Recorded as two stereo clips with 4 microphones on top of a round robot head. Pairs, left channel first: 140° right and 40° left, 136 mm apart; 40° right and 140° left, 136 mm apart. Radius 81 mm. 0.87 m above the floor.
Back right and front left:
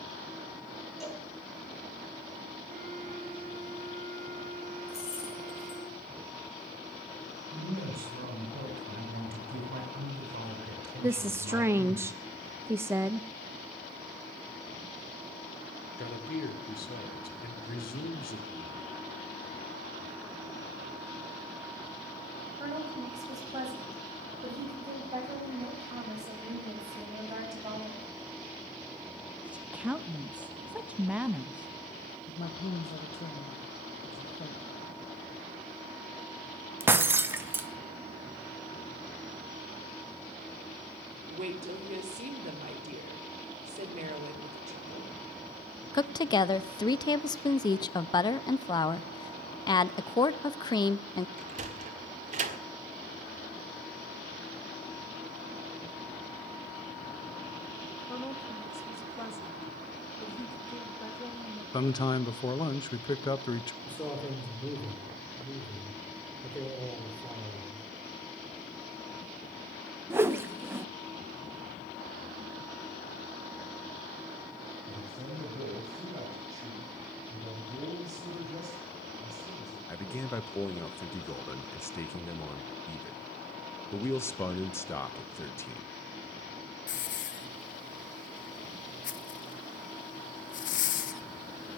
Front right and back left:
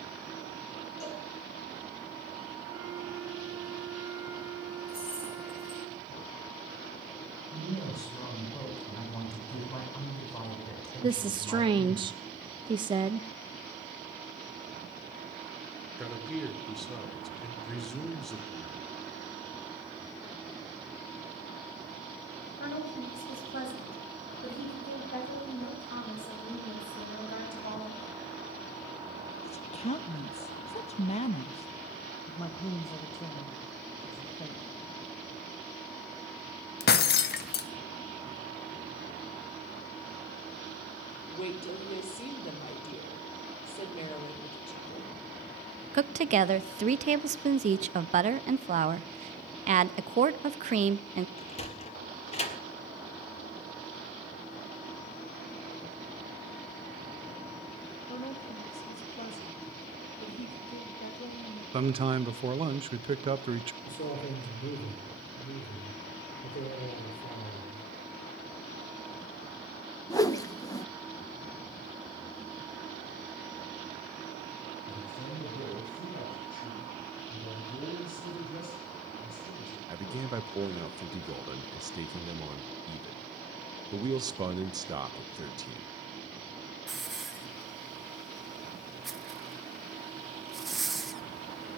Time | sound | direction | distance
1.0 | a cowbell | 45° right | 4.5 m
2.7 | a flute | 65° left | 1.9 m
4.9 | keys jangling | 90° right | 6 m
7.5 | a woman speaking | 20° left | 6.5 m
11.0 | a woman speaking | 105° left | 0.5 m
16.0 | a man speaking | 130° right | 2.5 m
22.6 | a woman speaking | 25° right | 6 m
29.4 | a woman speaking | 40° right | 0.6 m
32.3 | a woman speaking | 105° right | 0.8 m
36.8 | breaking glass | 35° right | 0.9 m
41.3 | a woman speaking | 5° left | 2.5 m
45.9 | a woman speaking | 165° left | 0.7 m
51.4 | a sliding door | 5° left | 1.7 m
58.1 | a woman speaking | 70° right | 1.8 m
61.7 | a man speaking | 175° left | 0.8 m
63.8 | a man speaking | 60° right | 3 m
70.1 | a whoosh | 15° right | 0.7 m
74.9 | a man speaking | 25° right | 6.5 m
79.9 | a man speaking | 165° left | 0.7 m
86.9 | a hiss | 130° right | 0.6 m